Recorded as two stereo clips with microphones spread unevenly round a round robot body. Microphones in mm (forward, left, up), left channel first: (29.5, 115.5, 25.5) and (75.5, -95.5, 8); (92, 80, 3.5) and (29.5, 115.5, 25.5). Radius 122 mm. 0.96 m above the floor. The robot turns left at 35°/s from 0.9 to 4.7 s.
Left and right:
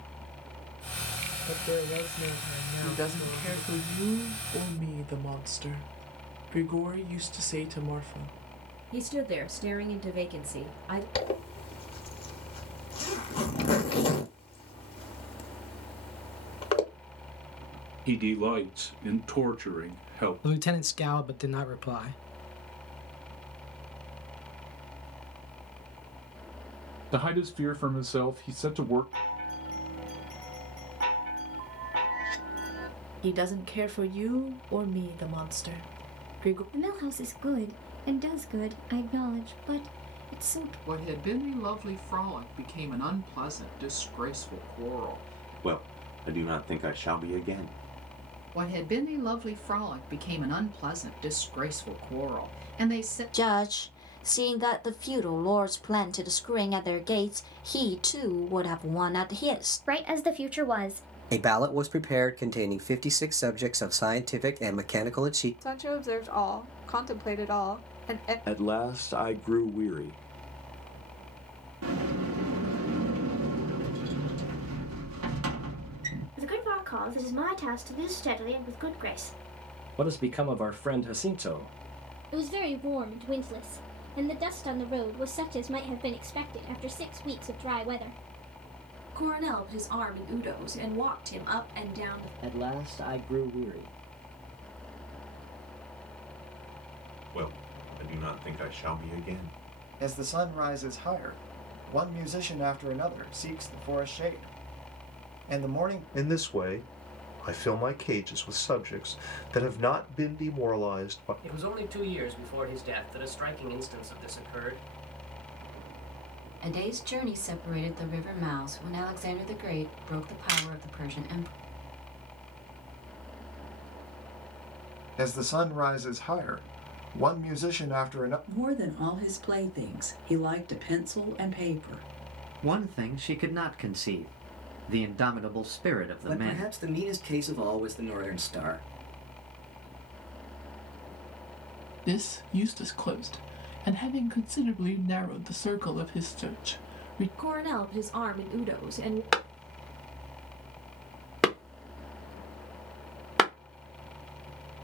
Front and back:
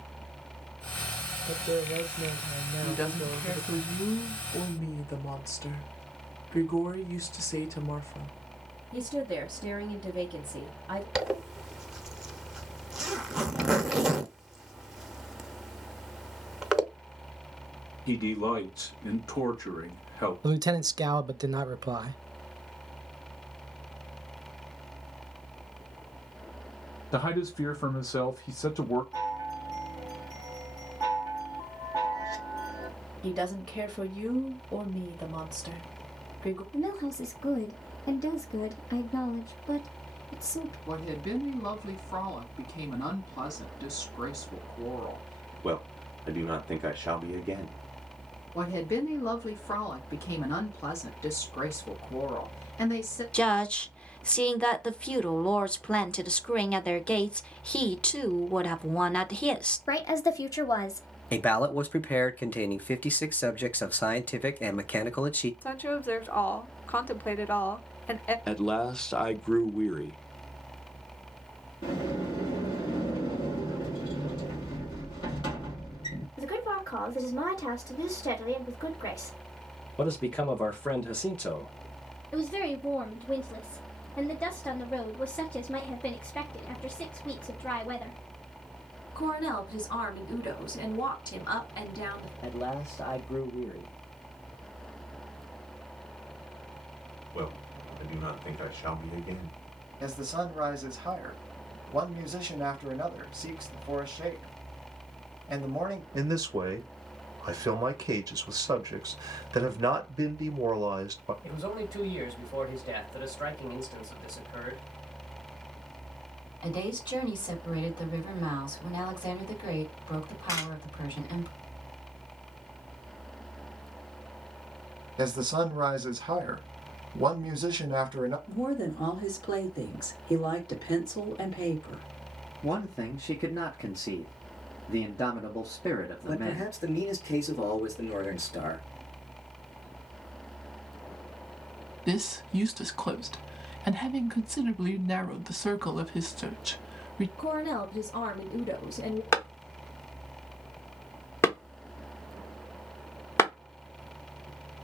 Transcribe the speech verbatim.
But there was no time now. He doesn't care for you or me, the monster. Grigori used to say to Marfa. He stood there, staring into vacancy. I... He delights in torturing help. The lieutenant scowled but did not reply. To hide his fear from himself, he set to work. He doesn't care for you or me, the monster. Grigor- the Millhouse is good, and does good, I acknowledge, but it's so... What had been a lovely frolic became an unpleasant, disgraceful quarrel. Well, I do not think I shall be again. What had been a lovely frolic became an unpleasant, disgraceful quarrel, and they said... Judge, seeing that the feudal lords planted a screen at their gates, he too would have won at his. Right as the future was. A ballot was prepared containing fifty-six subjects of scientific and mechanical achievement. Sancho observed all, contemplated all, and... At last I grew weary. With a good for our cause, it is my task to do steadily and with good grace. What has become of our friend Jacinto? It was very warm and windless, and the dust on the road was such as might have been expected after six weeks of dry weather. Coronel put his arm in Udo's and walked him up and down. At last I grew weary. Well, I do not think I shall be again. As the sun rises higher, one musician after another seeks the forest shade. And the morning... In this way, I fill my cages with subjects that have not been demoralized by... It was only two years before his death that a striking instance of this occurred. A day's journey separated the river mouths when Alexander the Great broke the power of the Persian Empire. As the sun rises higher, one musician after another... More than all his playthings, he liked a pencil and paper. One thing she could not conceive, the indomitable spirit of the but men. But perhaps the meanest case of all was the Northern Star. This Eustace closed, and having considerably narrowed the circle of his search, re- Coronel put his arm in Udo's and...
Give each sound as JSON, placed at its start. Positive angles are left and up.
{"t": 1.5, "sound": "a woman speaking", "azimuth_deg": 180, "distance_m": 0.6}
{"t": 2.8, "sound": "a woman speaking", "azimuth_deg": 30, "distance_m": 1.1}
{"t": 8.9, "sound": "a woman speaking", "azimuth_deg": -115, "distance_m": 1.0}
{"t": 11.2, "sound": "a zipper", "azimuth_deg": 110, "distance_m": 0.6}
{"t": 18.1, "sound": "a man speaking", "azimuth_deg": -40, "distance_m": 1.3}
{"t": 20.4, "sound": "a man speaking", "azimuth_deg": 110, "distance_m": 0.5}
{"t": 27.1, "sound": "a man speaking", "azimuth_deg": -10, "distance_m": 0.7}
{"t": 29.1, "sound": "a chime", "azimuth_deg": -100, "distance_m": 0.9}
{"t": 33.2, "sound": "a woman speaking", "azimuth_deg": -110, "distance_m": 0.9}
{"t": 36.7, "sound": "a woman speaking", "azimuth_deg": -50, "distance_m": 0.9}
{"t": 40.9, "sound": "a woman speaking", "azimuth_deg": -90, "distance_m": 1.9}
{"t": 45.6, "sound": "a man speaking", "azimuth_deg": -115, "distance_m": 0.7}
{"t": 48.5, "sound": "a woman speaking", "azimuth_deg": -45, "distance_m": 1.1}
{"t": 53.3, "sound": "a woman speaking", "azimuth_deg": 30, "distance_m": 0.7}
{"t": 59.9, "sound": "a woman speaking", "azimuth_deg": 5, "distance_m": 0.9}
{"t": 61.3, "sound": "a man speaking", "azimuth_deg": -20, "distance_m": 0.5}
{"t": 65.6, "sound": "a woman speaking", "azimuth_deg": 25, "distance_m": 0.7}
{"t": 68.5, "sound": "a man speaking", "azimuth_deg": 25, "distance_m": 0.6}
{"t": 71.8, "sound": "a sliding door", "azimuth_deg": -60, "distance_m": 1.0}
{"t": 76.4, "sound": "a woman speaking", "azimuth_deg": -55, "distance_m": 1.9}
{"t": 80.0, "sound": "a man speaking", "azimuth_deg": -5, "distance_m": 0.8}
{"t": 82.3, "sound": "a woman speaking", "azimuth_deg": -45, "distance_m": 0.7}
{"t": 89.2, "sound": "a woman speaking", "azimuth_deg": -35, "distance_m": 2.0}
{"t": 92.4, "sound": "a man speaking", "azimuth_deg": -20, "distance_m": 0.8}
{"t": 97.3, "sound": "a man speaking", "azimuth_deg": -40, "distance_m": 2.0}
{"t": 100.0, "sound": "a man speaking", "azimuth_deg": -115, "distance_m": 1.0}
{"t": 106.1, "sound": "a man speaking", "azimuth_deg": 175, "distance_m": 0.9}
{"t": 111.4, "sound": "a man speaking", "azimuth_deg": -70, "distance_m": 1.8}
{"t": 116.6, "sound": "a woman speaking", "azimuth_deg": -35, "distance_m": 2.0}
{"t": 120.5, "sound": "a camera shutter", "azimuth_deg": -100, "distance_m": 0.5}
{"t": 125.2, "sound": "a man speaking", "azimuth_deg": -170, "distance_m": 0.7}
{"t": 128.5, "sound": "a woman speaking", "azimuth_deg": -45, "distance_m": 1.7}
{"t": 132.6, "sound": "a man speaking", "azimuth_deg": -85, "distance_m": 0.6}
{"t": 136.3, "sound": "a man speaking", "azimuth_deg": -60, "distance_m": 1.4}
{"t": 142.1, "sound": "a woman speaking", "azimuth_deg": 50, "distance_m": 1.1}
{"t": 147.4, "sound": "a woman speaking", "azimuth_deg": -55, "distance_m": 0.8}
{"t": 149.3, "sound": "a clap", "azimuth_deg": 10, "distance_m": 1.1}